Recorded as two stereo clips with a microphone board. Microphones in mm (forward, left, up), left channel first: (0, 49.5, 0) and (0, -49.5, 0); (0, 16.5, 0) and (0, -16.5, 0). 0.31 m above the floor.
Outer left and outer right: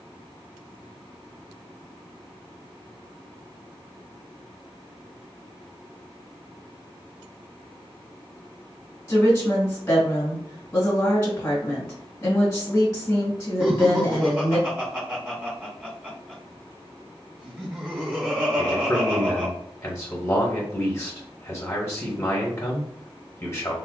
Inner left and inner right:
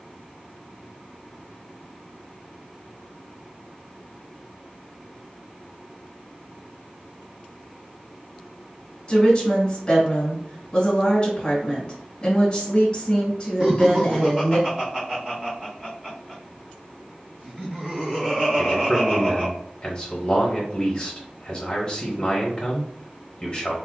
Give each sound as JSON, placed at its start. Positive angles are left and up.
{"t": 9.1, "sound": "a woman speaking", "side_deg": 25, "distance_m": 1.4}
{"t": 13.6, "sound": "laughter", "side_deg": -15, "distance_m": 1.2}
{"t": 18.6, "sound": "a man speaking", "side_deg": 30, "distance_m": 1.0}